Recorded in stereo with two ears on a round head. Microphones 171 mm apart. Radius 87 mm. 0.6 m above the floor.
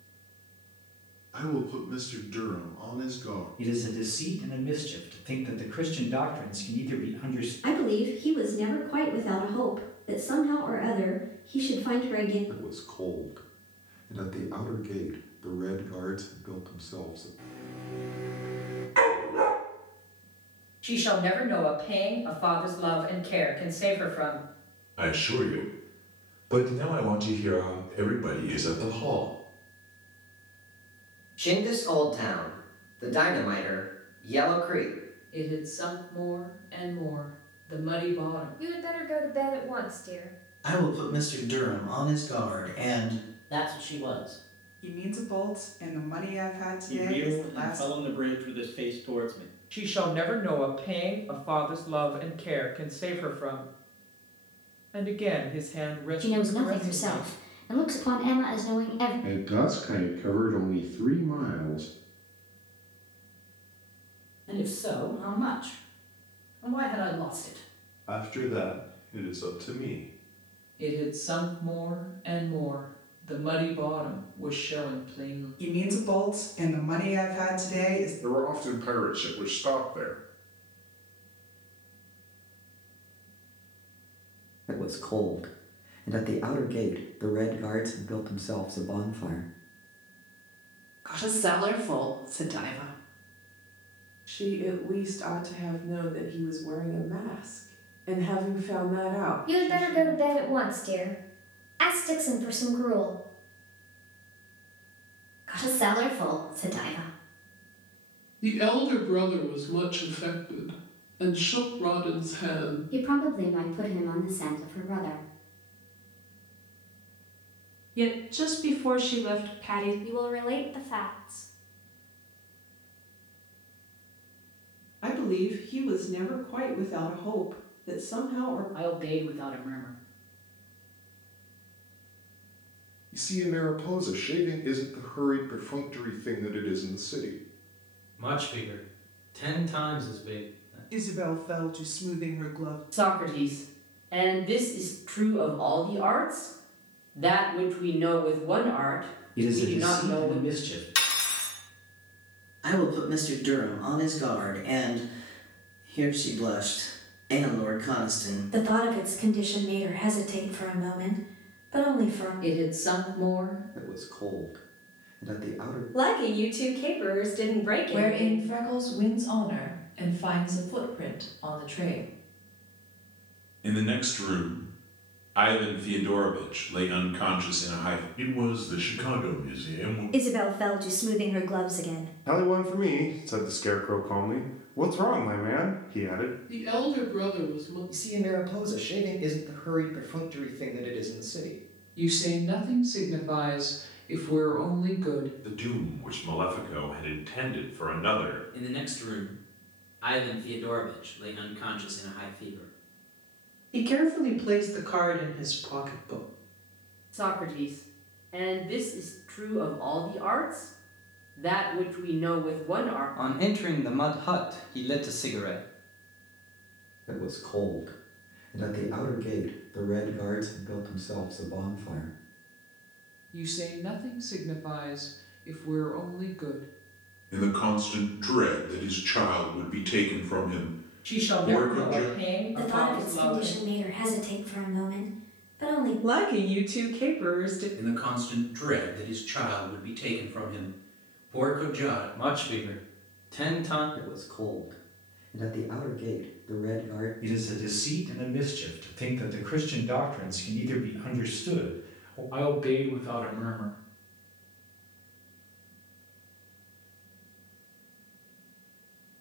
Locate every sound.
1.3 s a man speaking: 50° right (ahead or behind), 1.2 m
3.6 s a man speaking: 10° right (ahead or behind), 1.2 m
7.6 s a woman speaking: 60° left (ahead or behind), 1.7 m
12.5 s a man speaking: centre (ahead or behind), 1.0 m
17.4 s a microwave: 10° right (ahead or behind), 0.7 m
19.0 s a dog barking: 70° right (ahead or behind), 1.3 m
20.8 s a woman speaking: 45° left (ahead or behind), 2.0 m
25.0 s a man speaking: 35° right (ahead or behind), 1.7 m
31.4 s a man speaking: 45° left (ahead or behind), 1.9 m
35.3 s a woman speaking: 50° left (ahead or behind), 1.9 m
38.6 s a woman speaking: 15° right (ahead or behind), 0.9 m
40.6 s a man speaking: 35° left (ahead or behind), 1.3 m
43.5 s a man speaking: 40° left (ahead or behind), 1.2 m
44.8 s a woman speaking: 55° left (ahead or behind), 1.0 m
46.9 s a man speaking: 35° right (ahead or behind), 0.8 m
49.7 s a woman speaking: 5° right (ahead or behind), 0.6 m
56.2 s a woman speaking: 20° left (ahead or behind), 0.5 m
59.2 s a man speaking: 50° right (ahead or behind), 1.1 m
64.5 s a man speaking: 30° left (ahead or behind), 1.5 m
68.1 s a man speaking: 20° left (ahead or behind), 0.9 m
70.8 s a woman speaking: 35° right (ahead or behind), 1.8 m
75.6 s a woman speaking: 50° left (ahead or behind), 1.9 m
78.2 s a man speaking: 25° right (ahead or behind), 0.7 m
84.7 s a man speaking: 10° left (ahead or behind), 0.6 m
91.0 s a woman speaking: 25° right (ahead or behind), 0.7 m
94.3 s a woman speaking: 15° right (ahead or behind), 0.9 m
99.5 s a woman speaking: 30° right (ahead or behind), 0.9 m
105.5 s a woman speaking: 35° right (ahead or behind), 1.8 m
108.4 s a woman speaking: 40° left (ahead or behind), 1.1 m
112.9 s a woman speaking: 40° left (ahead or behind), 2.0 m
118.0 s a woman speaking: 45° right (ahead or behind), 1.0 m
120.0 s a woman speaking: 25° left (ahead or behind), 0.5 m
125.0 s a woman speaking: 30° left (ahead or behind), 1.0 m
128.7 s a man speaking: 10° right (ahead or behind), 0.7 m
133.1 s a man speaking: 10° left (ahead or behind), 0.6 m
138.2 s a man speaking: 40° right (ahead or behind), 1.5 m
140.9 s a woman speaking: 25° right (ahead or behind), 0.7 m
142.9 s a man speaking: 30° right (ahead or behind), 1.0 m
149.4 s a man speaking: 25° left (ahead or behind), 0.9 m
150.9 s cutlery clinking: 60° left (ahead or behind), 0.8 m
152.6 s a man speaking: 40° right (ahead or behind), 1.2 m
158.5 s a woman speaking: 40° right (ahead or behind), 1.7 m
162.4 s a woman speaking: 45° left (ahead or behind), 1.1 m
163.8 s a man speaking: 20° right (ahead or behind), 0.7 m
165.9 s a woman speaking: 20° left (ahead or behind), 1.1 m
167.9 s a woman speaking: 45° left (ahead or behind), 1.7 m
173.6 s a man speaking: 30° right (ahead or behind), 1.0 m
178.2 s a man speaking: 25° left (ahead or behind), 1.1 m
180.1 s a woman speaking: 5° right (ahead or behind), 0.6 m
182.3 s a man speaking: 25° left (ahead or behind), 0.6 m
186.5 s a woman speaking: 55° left (ahead or behind), 1.9 m
187.9 s a man speaking: 20° right (ahead or behind), 0.7 m
192.0 s a woman speaking: 50° right (ahead or behind), 1.6 m
195.4 s a man speaking: 35° left (ahead or behind), 1.3 m
198.5 s a man speaking: 65° left (ahead or behind), 1.3 m
203.7 s a woman speaking: 45° right (ahead or behind), 1.3 m
207.1 s a man speaking: 10° right (ahead or behind), 0.7 m
213.2 s a man speaking: 15° left (ahead or behind), 0.6 m
217.1 s a man speaking: 50° left (ahead or behind), 1.7 m
223.3 s a woman speaking: 15° right (ahead or behind), 0.6 m
227.3 s a man speaking: 50° left (ahead or behind), 1.5 m
231.1 s a woman speaking: 55° left (ahead or behind), 1.9 m
232.6 s a woman speaking: 50° left (ahead or behind), 2.0 m
236.0 s a woman speaking: 20° right (ahead or behind), 0.5 m
237.8 s a man speaking: 45° right (ahead or behind), 1.6 m
242.2 s a man speaking: 20° left (ahead or behind), 0.8 m
243.9 s a man speaking: 20° left (ahead or behind), 0.7 m
247.2 s a man speaking: 15° right (ahead or behind), 1.0 m
252.3 s a man speaking: 20° left (ahead or behind), 1.0 m